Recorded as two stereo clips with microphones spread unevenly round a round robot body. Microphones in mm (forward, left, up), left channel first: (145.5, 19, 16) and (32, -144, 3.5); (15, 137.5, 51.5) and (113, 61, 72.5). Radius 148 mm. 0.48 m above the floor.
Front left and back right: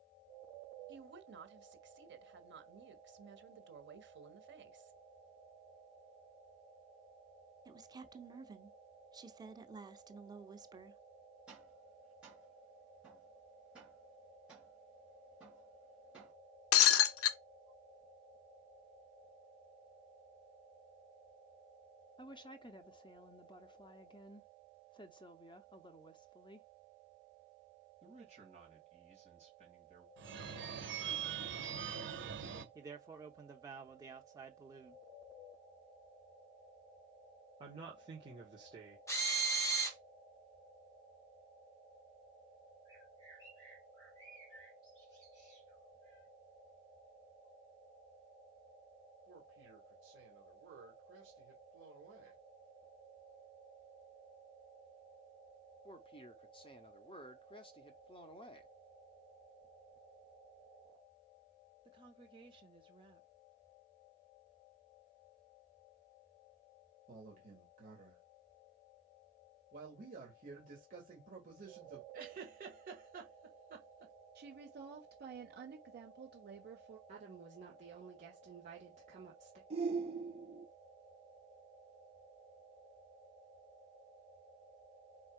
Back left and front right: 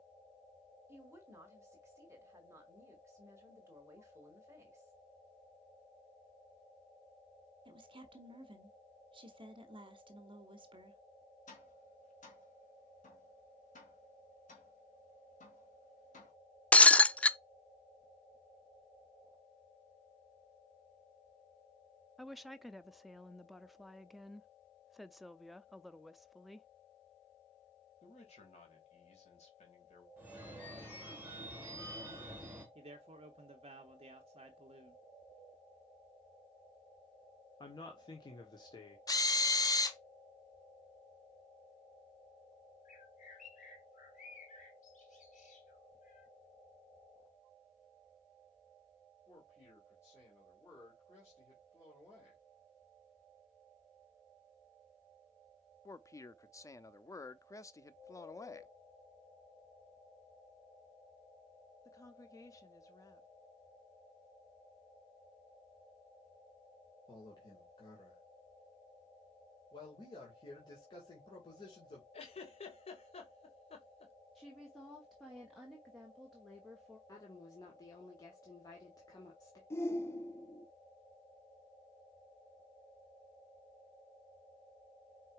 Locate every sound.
0.9 s a woman speaking: 115° right, 1.5 m
7.7 s a woman speaking: 70° right, 1.2 m
11.5 s tapping: 150° left, 3.5 m
16.7 s breaking glass: 60° left, 0.6 m
22.2 s a woman speaking: 80° left, 0.7 m
28.0 s a man speaking: 170° left, 3 m
30.2 s a phone ringing: 120° right, 1.5 m
32.8 s a man speaking: 65° right, 0.8 m
37.6 s a man speaking: 175° left, 1.4 m
39.1 s a drill: 130° left, 1.3 m
42.9 s a bird: 135° left, 3.5 m
49.3 s a man speaking: 155° right, 2.5 m
55.9 s a man speaking: 115° left, 0.8 m
61.9 s a woman speaking: straight behind, 1.1 m
67.1 s a man speaking: 175° right, 2.5 m
72.1 s a giggle: straight behind, 1.4 m
74.3 s a woman speaking: 135° right, 1.2 m
77.1 s a woman speaking: 175° right, 1.7 m
79.7 s a shout: 170° right, 1.0 m